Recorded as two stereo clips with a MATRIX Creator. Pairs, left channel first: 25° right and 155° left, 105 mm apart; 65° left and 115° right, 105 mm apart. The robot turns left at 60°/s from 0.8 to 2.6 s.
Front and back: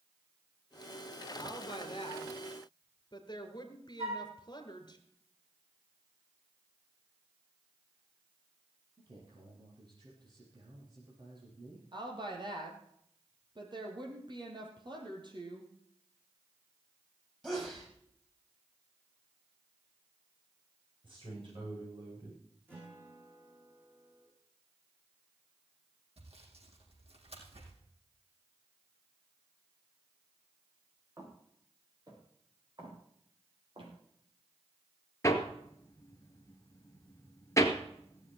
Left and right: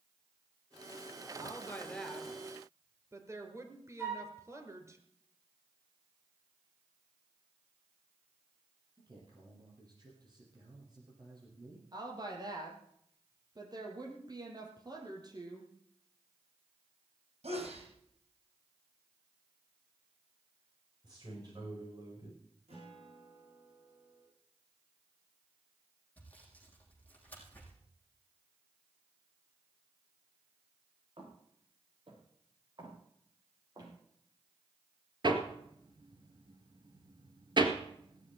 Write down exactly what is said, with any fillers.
I'll buy that. But there wouldn't be enough plunder to... I can't call him off his trip to sit down and sympathize with me. I'll buy that. But there wouldn't be enough plunder to... Strange overloaded.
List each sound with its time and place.
1.4 s a woman speaking: 15° left, 1.9 m; by 5.0 s 55° right, 1.9 m
4.0 s a flute: 175° left, 5 m
9.0 s a man speaking: 160° right, 5 m
11.9 s a woman speaking: 160° right, 3.5 m
17.4 s a sneeze: 115° right, 5.5 m
21.0 s a man speaking: 160° right, 9.5 m
22.7 s a guitar: 130° right, 8 m
26.2 s sawing: 145° left, 5 m
31.2 s footsteps: 140° right, 5 m; by 33.9 s 165° right, 5.5 m
35.2 s hammering: 80° right, 1.6 m